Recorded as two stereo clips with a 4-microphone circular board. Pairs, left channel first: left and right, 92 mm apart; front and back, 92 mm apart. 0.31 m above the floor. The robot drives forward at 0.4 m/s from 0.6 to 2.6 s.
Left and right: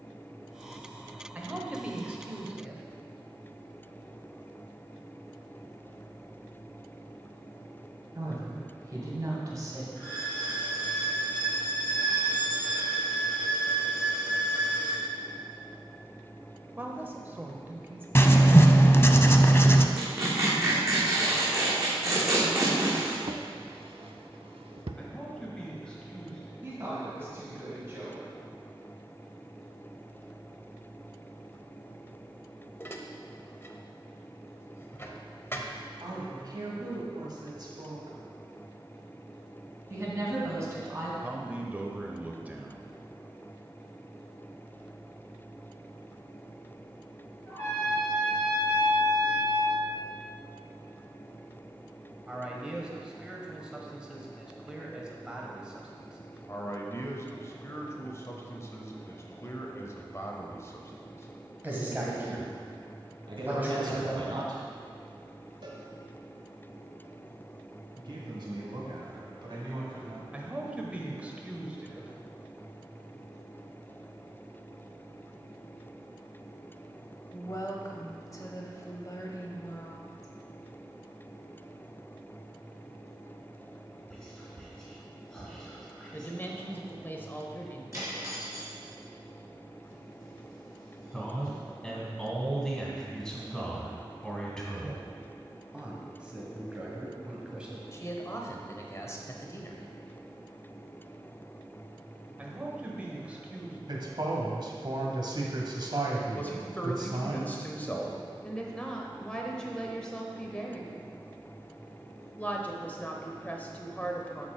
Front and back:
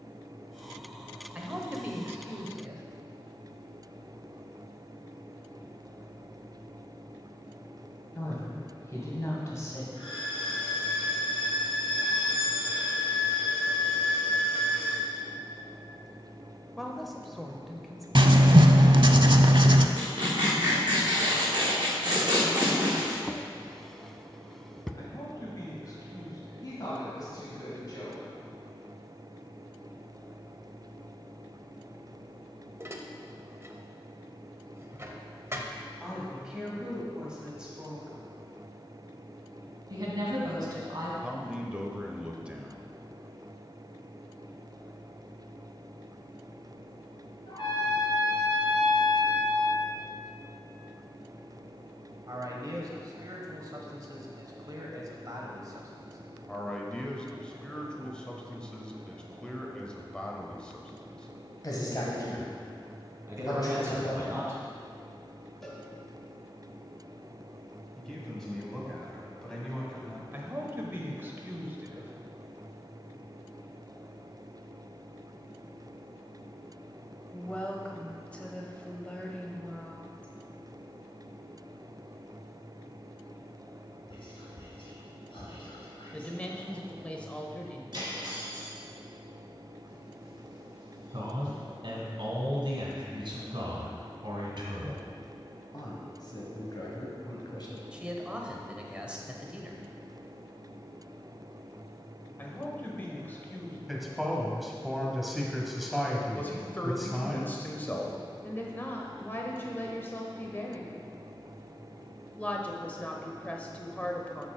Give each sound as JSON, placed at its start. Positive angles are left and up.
{"t": 1.4, "sound": "a man speaking", "azimuth_deg": -125, "distance_m": 1.0}
{"t": 8.2, "sound": "a woman speaking", "azimuth_deg": -50, "distance_m": 2.0}
{"t": 9.9, "sound": "a violin", "azimuth_deg": 25, "distance_m": 2.5}
{"t": 16.8, "sound": "a woman speaking", "azimuth_deg": -90, "distance_m": 0.8}
{"t": 18.1, "sound": "writing", "azimuth_deg": 150, "distance_m": 0.5}
{"t": 20.0, "sound": "tearing paper", "azimuth_deg": -150, "distance_m": 3.0}
{"t": 23.2, "sound": "a drawer", "azimuth_deg": -85, "distance_m": 0.5}
{"t": 25.0, "sound": "a man speaking", "azimuth_deg": 15, "distance_m": 1.9}
{"t": 26.6, "sound": "a woman speaking", "azimuth_deg": -30, "distance_m": 2.0}
{"t": 32.8, "sound": "dishes clattering", "azimuth_deg": 140, "distance_m": 0.8}
{"t": 36.0, "sound": "a woman speaking", "azimuth_deg": -105, "distance_m": 1.6}
{"t": 39.9, "sound": "a woman speaking", "azimuth_deg": -145, "distance_m": 2.5}
{"t": 41.2, "sound": "a man speaking", "azimuth_deg": -125, "distance_m": 0.8}
{"t": 47.5, "sound": "a trumpet", "azimuth_deg": 30, "distance_m": 3.5}
{"t": 52.3, "sound": "a man speaking", "azimuth_deg": -165, "distance_m": 1.5}
{"t": 56.5, "sound": "a man speaking", "azimuth_deg": 70, "distance_m": 1.1}
{"t": 61.6, "sound": "a man speaking", "azimuth_deg": -25, "distance_m": 2.0}
{"t": 63.3, "sound": "a man speaking", "azimuth_deg": -120, "distance_m": 2.5}
{"t": 65.6, "sound": "a cowbell", "azimuth_deg": -85, "distance_m": 1.5}
{"t": 68.0, "sound": "a man speaking", "azimuth_deg": -85, "distance_m": 2.0}
{"t": 70.3, "sound": "a man speaking", "azimuth_deg": -150, "distance_m": 1.1}
{"t": 77.3, "sound": "a woman speaking", "azimuth_deg": 70, "distance_m": 1.3}
{"t": 84.1, "sound": "whispering", "azimuth_deg": 5, "distance_m": 3.0}
{"t": 86.1, "sound": "a man speaking", "azimuth_deg": 55, "distance_m": 1.0}
{"t": 87.9, "sound": "cutlery clinking", "azimuth_deg": -145, "distance_m": 3.0}
{"t": 91.1, "sound": "a man speaking", "azimuth_deg": 170, "distance_m": 2.0}
{"t": 95.7, "sound": "a man speaking", "azimuth_deg": -15, "distance_m": 1.8}
{"t": 97.9, "sound": "a man speaking", "azimuth_deg": 110, "distance_m": 1.1}
{"t": 102.4, "sound": "a man speaking", "azimuth_deg": -35, "distance_m": 1.3}
{"t": 103.9, "sound": "a man speaking", "azimuth_deg": -90, "distance_m": 1.4}
{"t": 106.3, "sound": "a man speaking", "azimuth_deg": 40, "distance_m": 1.1}
{"t": 108.4, "sound": "a woman speaking", "azimuth_deg": 20, "distance_m": 0.9}
{"t": 112.4, "sound": "a woman speaking", "azimuth_deg": 45, "distance_m": 0.9}